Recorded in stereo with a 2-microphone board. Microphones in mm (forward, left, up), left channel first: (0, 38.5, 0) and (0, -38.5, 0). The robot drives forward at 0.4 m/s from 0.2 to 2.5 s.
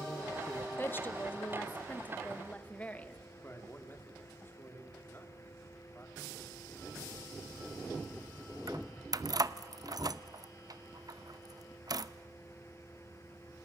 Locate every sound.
0.8 s a woman speaking: 30° left (ahead or behind), 1.4 m; by 3.2 s 20° left (ahead or behind), 2 m
3.4 s a man speaking: 30° left (ahead or behind), 3 m
8.7 s keys jangling: 55° right (ahead or behind), 0.8 m